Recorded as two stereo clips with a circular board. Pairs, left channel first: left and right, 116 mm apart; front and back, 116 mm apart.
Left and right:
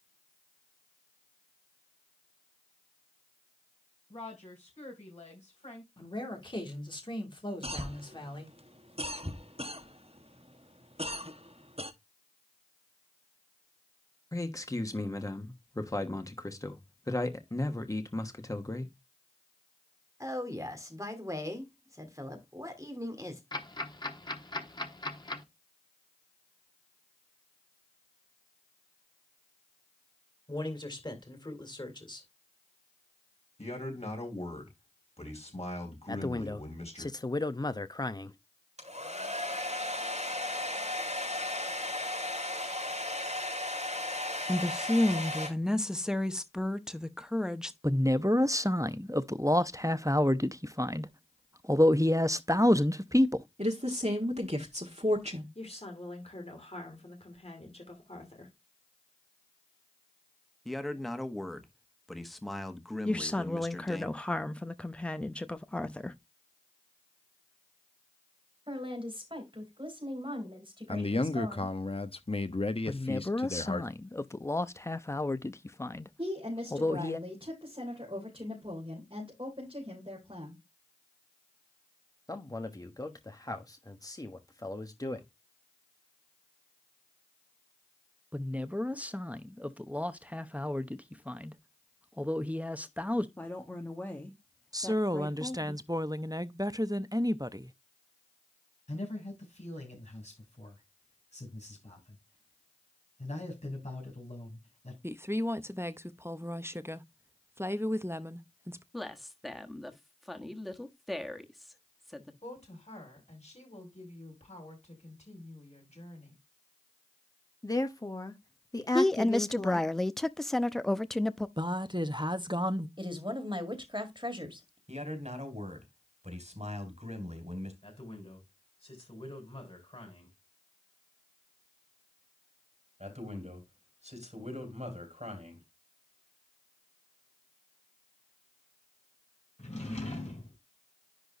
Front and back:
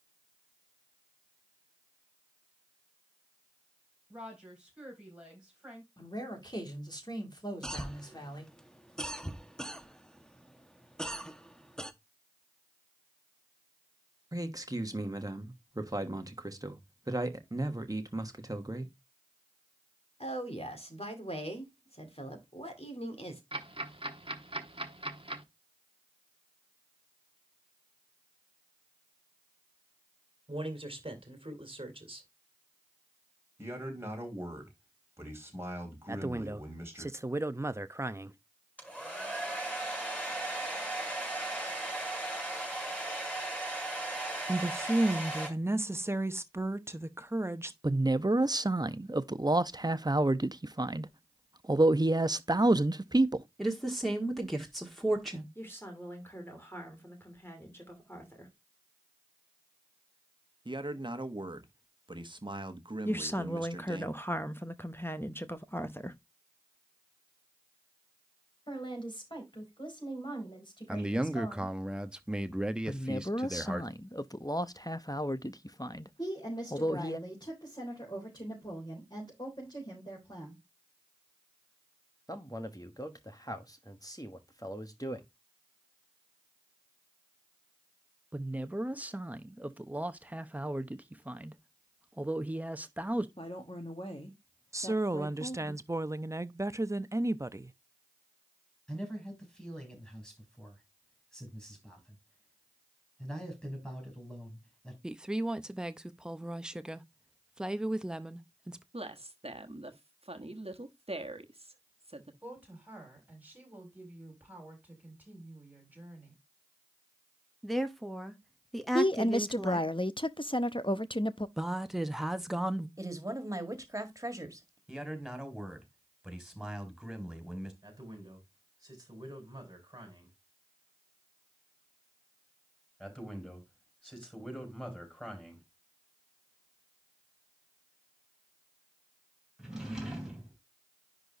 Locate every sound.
4.1 s a woman speaking: 100° left, 3.5 m
6.0 s a man speaking: 50° left, 2.5 m
7.6 s a cough: 85° right, 1.0 m
14.3 s a man speaking: 140° left, 1.3 m
20.2 s a woman speaking: 30° right, 2.0 m
23.5 s ticking: 140° left, 1.0 m
30.5 s a man speaking: 140° left, 2.5 m
33.6 s a man speaking: 110° left, 4 m
36.1 s a man speaking: 125° left, 0.6 m
38.8 s a hair dryer: 80° right, 4 m
44.5 s a woman speaking: 160° right, 0.8 m
47.8 s a man speaking: 140° right, 0.6 m
53.6 s a woman speaking: 90° right, 1.3 m
55.5 s a woman speaking: 70° left, 3 m
60.6 s a man speaking: straight behind, 1.2 m
63.0 s a woman speaking: 25° left, 0.7 m
68.7 s a woman speaking: 45° right, 3 m
70.9 s a man speaking: 100° left, 0.8 m
72.9 s a man speaking: 35° left, 0.5 m
76.2 s a woman speaking: 50° right, 3.5 m
82.3 s a man speaking: 45° left, 1.3 m
88.3 s a man speaking: 135° right, 0.8 m
93.4 s a woman speaking: 20° left, 1.4 m
94.7 s a woman speaking: 130° right, 0.6 m
98.9 s a man speaking: 85° left, 4.5 m
105.0 s a woman speaking: 105° right, 0.6 m
108.9 s a woman speaking: straight behind, 1.2 m
112.4 s a woman speaking: 105° left, 5.5 m
117.6 s a woman speaking: 85° left, 1.0 m
119.0 s a woman speaking: 5° left, 0.5 m
121.6 s a man speaking: 95° right, 0.8 m
123.0 s a woman speaking: 125° right, 1.8 m
124.9 s a man speaking: 95° right, 3 m
127.8 s a man speaking: 120° left, 5 m
133.0 s a man speaking: 80° right, 4 m
139.6 s a drawer: 95° left, 3 m